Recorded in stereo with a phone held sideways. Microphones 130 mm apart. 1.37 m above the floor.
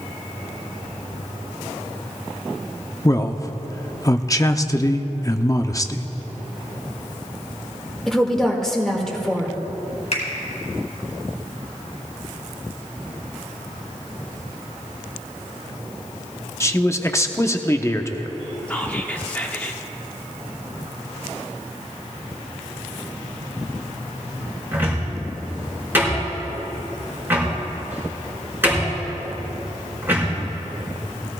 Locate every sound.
3.0 s a man speaking: 25° left (ahead or behind), 0.6 m
8.1 s a woman speaking: 5° left (ahead or behind), 2 m
10.1 s a finger snap: 55° left (ahead or behind), 4.5 m
16.6 s a man speaking: 20° left (ahead or behind), 0.8 m
18.7 s whispering: 10° left (ahead or behind), 1.3 m
24.7 s a cupboard door: 15° right (ahead or behind), 5 m